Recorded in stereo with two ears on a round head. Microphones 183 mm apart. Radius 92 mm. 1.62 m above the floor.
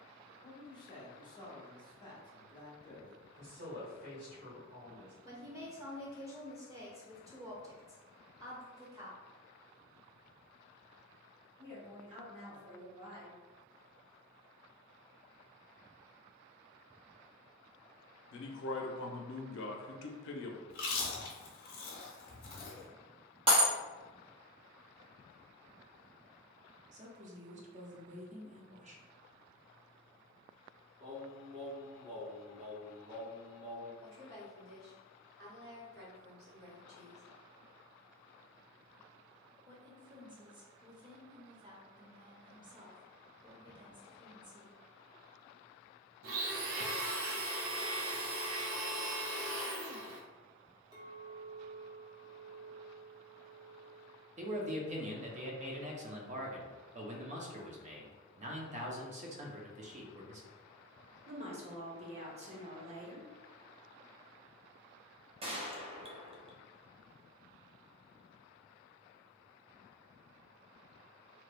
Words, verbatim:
What do you say? Priscilla was fat and black-bearded. Priscilla faced her opponent. But he makes only occasional mistakes with two objects. Ab the cap. We are going out now for a ride. Then he cried upon the moon god, who took pity of him. Soap was used both in bathing and washing. Om, om, om, om, om, om. Wash your baking dish, add a layer of breadcrumbs and bread cheese. What influences within and without the man himself work against the fluency? They were of the opinion that they had made an excellent bargain, but when the muster was made, nine thousand six hundred of the sheep were missing. The mice will all be out sooner or later.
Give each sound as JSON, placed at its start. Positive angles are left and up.
{"t": 0.4, "sound": "a man speaking", "side_deg": 20, "distance_m": 0.9}
{"t": 3.4, "sound": "a woman speaking", "side_deg": -60, "distance_m": 1.8}
{"t": 5.2, "sound": "a woman speaking", "side_deg": -15, "distance_m": 0.8}
{"t": 11.6, "sound": "a woman speaking", "side_deg": -20, "distance_m": 2.0}
{"t": 18.3, "sound": "a man speaking", "side_deg": 65, "distance_m": 0.6}
{"t": 20.7, "sound": "chewing", "side_deg": 45, "distance_m": 0.9}
{"t": 23.5, "sound": "breaking glass", "side_deg": -30, "distance_m": 1.1}
{"t": 26.9, "sound": "a woman speaking", "side_deg": -35, "distance_m": 0.6}
{"t": 31.0, "sound": "singing", "side_deg": -40, "distance_m": 1.4}
{"t": 34.0, "sound": "a woman speaking", "side_deg": -55, "distance_m": 1.5}
{"t": 39.7, "sound": "a woman speaking", "side_deg": -25, "distance_m": 0.9}
{"t": 46.2, "sound": "a blender", "side_deg": -75, "distance_m": 0.5}
{"t": 50.9, "sound": "a clink", "side_deg": -20, "distance_m": 0.7}
{"t": 54.4, "sound": "a man speaking", "side_deg": -35, "distance_m": 0.6}
{"t": 61.3, "sound": "a woman speaking", "side_deg": -35, "distance_m": 0.8}
{"t": 65.4, "sound": "a gunshot", "side_deg": -30, "distance_m": 0.5}